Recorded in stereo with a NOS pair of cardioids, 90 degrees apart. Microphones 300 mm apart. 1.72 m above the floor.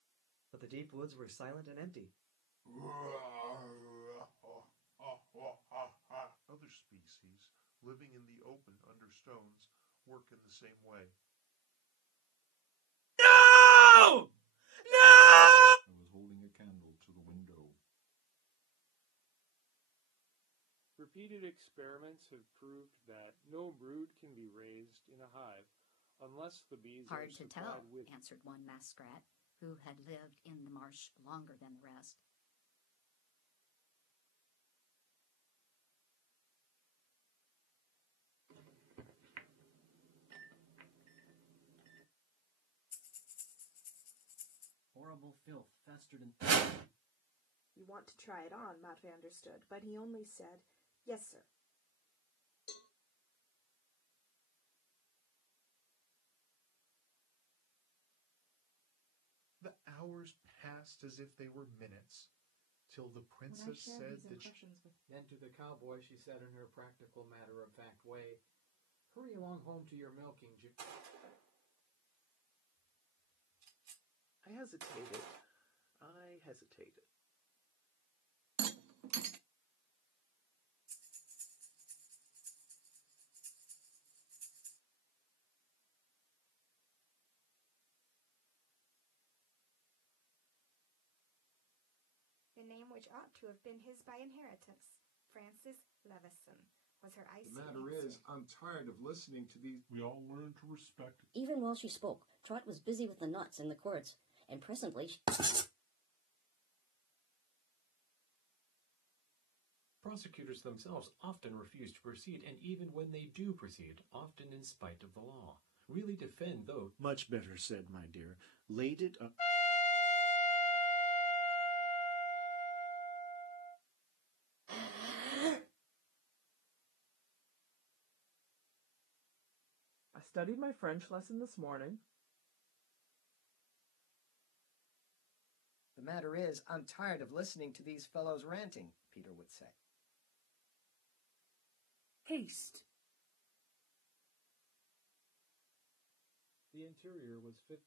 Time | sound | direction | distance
0.5 | a man speaking | 65° right | 1.0 m
2.6 | laughter | 70° right | 1.3 m
6.5 | a man speaking | 60° right | 1.1 m
13.2 | a scream | 60° right | 0.5 m
15.9 | a man speaking | 60° right | 1.1 m
21.0 | a man speaking | 20° right | 0.5 m
27.1 | a woman speaking | 55° left | 0.5 m
38.5 | a microwave | 55° right | 0.9 m
42.9 | breathing | 60° left | 0.6 m
45.0 | a man speaking | 50° right | 0.9 m
46.4 | a whoosh | 55° right | 1.0 m
47.8 | a woman speaking | 5° left | 0.6 m
52.7 | a cowbell | 35° left | 0.6 m
59.6 | a man speaking | 60° right | 1.0 m
63.5 | a woman speaking | 65° right | 0.7 m
65.1 | a man speaking | 65° right | 1.0 m
70.8 | a gunshot | 65° right | 0.9 m
74.4 | a woman speaking | 5° right | 0.6 m
78.6 | a rattle | 70° right | 0.6 m
80.9 | breathing | 50° right | 1.0 m
92.6 | a woman speaking | 65° right | 1.0 m
97.4 | a man speaking | 65° right | 1.3 m
99.9 | a man speaking | 55° right | 1.1 m
101.3 | a woman speaking | 20° right | 0.7 m
105.3 | writing | 15° right | 0.8 m
110.0 | a man speaking | 70° right | 1.1 m
117.0 | a man speaking | 55° right | 0.7 m
119.4 | a trumpet | 25° left | 0.6 m
124.7 | breathing | 65° right | 0.8 m
130.2 | a woman speaking | 65° right | 0.5 m
136.0 | a man speaking | 65° left | 0.6 m
142.3 | a woman speaking | 10° right | 0.5 m
146.7 | a man speaking | 10° right | 0.7 m